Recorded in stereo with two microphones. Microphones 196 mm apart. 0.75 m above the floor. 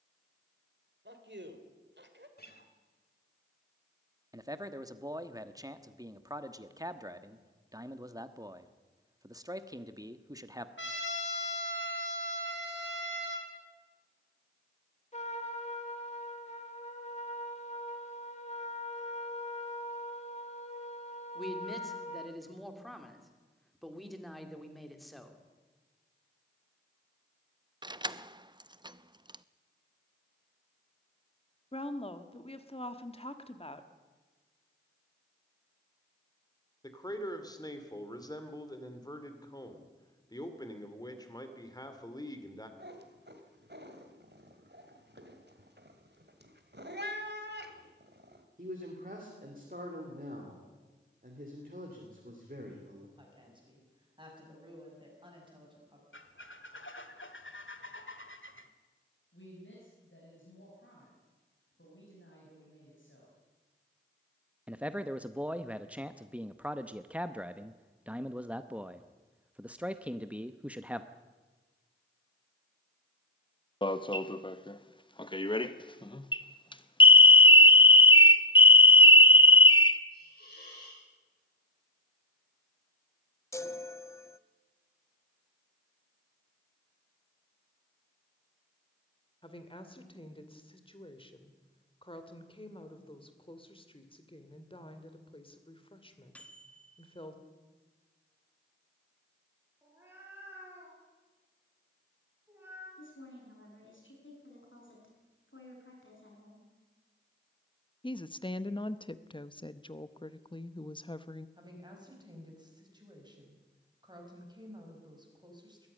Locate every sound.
1.1 s a man speaking: 65° right (ahead or behind), 2.5 m
2.4 s a guitar: 55° left (ahead or behind), 1.9 m
4.3 s a man speaking: 20° right (ahead or behind), 1.1 m
10.8 s a trumpet: 75° left (ahead or behind), 4.5 m
15.1 s a trumpet: 35° left (ahead or behind), 1.7 m
21.4 s a man speaking: centre (ahead or behind), 2.5 m
27.8 s keys jangling: 20° right (ahead or behind), 0.5 m
31.7 s a woman speaking: 30° left (ahead or behind), 1.6 m
36.8 s a man speaking: 20° left (ahead or behind), 2.5 m
42.8 s a cat meowing: 60° right (ahead or behind), 2 m
48.6 s a man speaking: 45° right (ahead or behind), 3 m
53.2 s a woman speaking: 25° right (ahead or behind), 6 m
56.1 s a squeak: 85° left, 1.4 m
59.3 s a man speaking: 75° left (ahead or behind), 5 m
64.7 s a man speaking: 5° right (ahead or behind), 0.7 m
73.8 s an alarm: 25° left (ahead or behind), 0.9 m
80.1 s a hiss: 50° left (ahead or behind), 9.5 m
83.5 s a chime: 15° left (ahead or behind), 0.8 m
89.4 s a woman speaking: 25° left (ahead or behind), 2.5 m
96.3 s a microwave: 5° left (ahead or behind), 1.5 m
99.8 s a cat meowing: 10° right (ahead or behind), 6 m
103.0 s a woman speaking: 85° left, 8 m
108.0 s a woman speaking: 25° left (ahead or behind), 0.8 m
111.6 s a woman speaking: 20° right (ahead or behind), 5 m